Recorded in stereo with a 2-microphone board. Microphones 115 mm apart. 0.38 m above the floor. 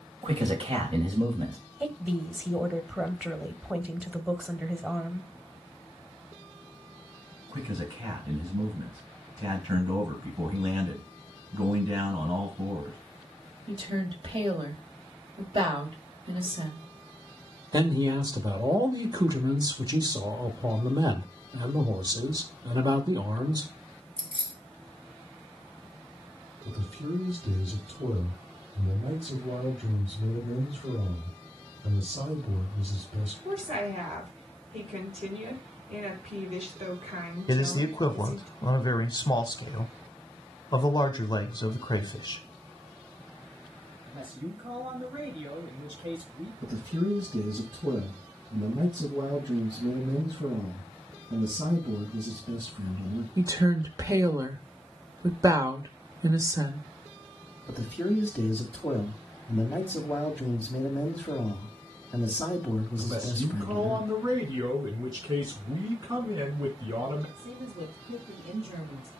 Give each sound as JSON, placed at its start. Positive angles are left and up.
{"t": 0.2, "sound": "a man speaking", "side_deg": -60, "distance_m": 2.5}
{"t": 1.8, "sound": "a woman speaking", "side_deg": -10, "distance_m": 1.2}
{"t": 7.5, "sound": "a man speaking", "side_deg": -45, "distance_m": 5.0}
{"t": 13.7, "sound": "a woman speaking", "side_deg": -50, "distance_m": 2.0}
{"t": 17.7, "sound": "a man speaking", "side_deg": -35, "distance_m": 1.4}
{"t": 24.2, "sound": "keys jangling", "side_deg": -50, "distance_m": 2.0}
{"t": 26.6, "sound": "a man speaking", "side_deg": -65, "distance_m": 4.5}
{"t": 33.5, "sound": "a woman speaking", "side_deg": -65, "distance_m": 4.5}
{"t": 37.5, "sound": "a man speaking", "side_deg": 40, "distance_m": 1.0}
{"t": 44.1, "sound": "a man speaking", "side_deg": -45, "distance_m": 4.5}
{"t": 46.6, "sound": "a man speaking", "side_deg": -40, "distance_m": 5.0}
{"t": 53.4, "sound": "a woman speaking", "side_deg": -30, "distance_m": 1.0}
{"t": 57.7, "sound": "a man speaking", "side_deg": 10, "distance_m": 1.9}
{"t": 63.0, "sound": "a man speaking", "side_deg": -35, "distance_m": 4.5}
{"t": 67.4, "sound": "a woman speaking", "side_deg": -60, "distance_m": 4.0}